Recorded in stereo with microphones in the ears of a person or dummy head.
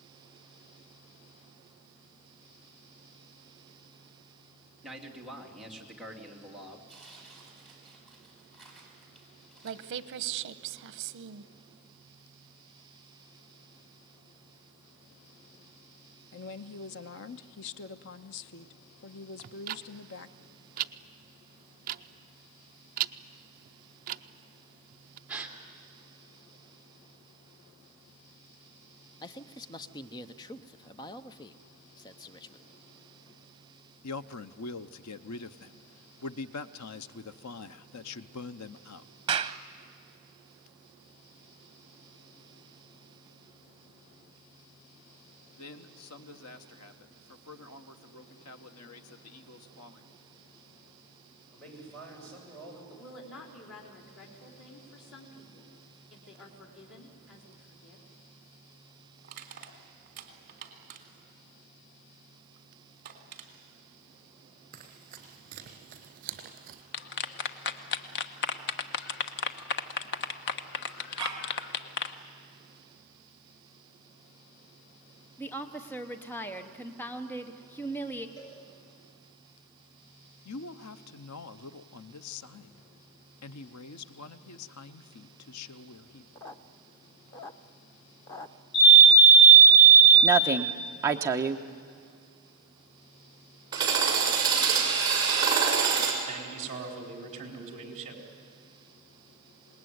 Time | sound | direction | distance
4.8 | a man speaking | centre (ahead or behind) | 3 m
6.9 | tearing paper | centre (ahead or behind) | 6 m
9.6 | a woman speaking | 60° right (ahead or behind) | 1.0 m
16.3 | a woman speaking | 65° left (ahead or behind) | 1.0 m
19.4 | ticking | 45° right (ahead or behind) | 0.6 m
25.3 | a gasp | 5° right (ahead or behind) | 2.5 m
29.2 | a man speaking | 25° left (ahead or behind) | 0.8 m
34.0 | a man speaking | 80° left | 0.8 m
39.3 | a clap | 20° right (ahead or behind) | 0.6 m
45.5 | a man speaking | 85° left | 1.5 m
51.5 | a man speaking | 10° left (ahead or behind) | 8.5 m
52.9 | a woman speaking | 80° left | 4 m
59.2 | crushing | 45° right (ahead or behind) | 3.5 m
64.7 | running footsteps | 45° right (ahead or behind) | 3.5 m
66.9 | a clap | 60° left (ahead or behind) | 1.1 m
71.2 | a dog barking | 25° right (ahead or behind) | 3 m
75.4 | a woman speaking | 10° left (ahead or behind) | 1.0 m
78.4 | a cowbell | 20° left (ahead or behind) | 9 m
80.5 | a woman speaking | 85° left | 0.9 m
86.3 | a squeak | 15° left (ahead or behind) | 0.6 m
88.7 | a fire alarm | 25° left (ahead or behind) | 9 m
90.2 | a woman speaking | 15° right (ahead or behind) | 1.0 m
93.7 | hammering | 20° right (ahead or behind) | 6 m
96.2 | a man speaking | 40° right (ahead or behind) | 4.5 m